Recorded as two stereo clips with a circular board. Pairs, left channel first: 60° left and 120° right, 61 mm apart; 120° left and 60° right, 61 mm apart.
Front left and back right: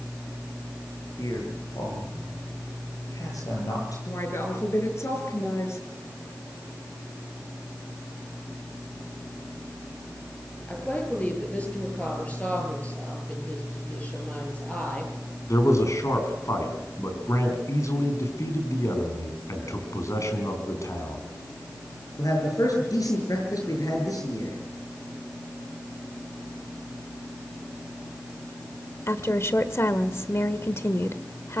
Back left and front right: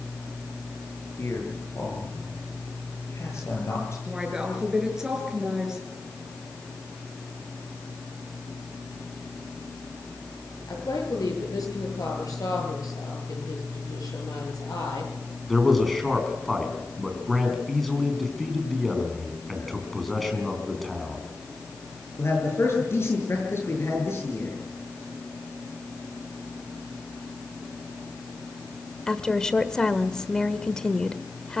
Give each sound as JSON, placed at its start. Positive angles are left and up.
{"t": 1.2, "sound": "a man speaking", "azimuth_deg": 75, "distance_m": 9.5}
{"t": 4.1, "sound": "a woman speaking", "azimuth_deg": 20, "distance_m": 6.5}
{"t": 10.7, "sound": "a woman speaking", "azimuth_deg": 130, "distance_m": 8.0}
{"t": 15.5, "sound": "a man speaking", "azimuth_deg": 30, "distance_m": 5.0}
{"t": 22.2, "sound": "a man speaking", "azimuth_deg": 75, "distance_m": 7.5}
{"t": 29.1, "sound": "a woman speaking", "azimuth_deg": 45, "distance_m": 1.2}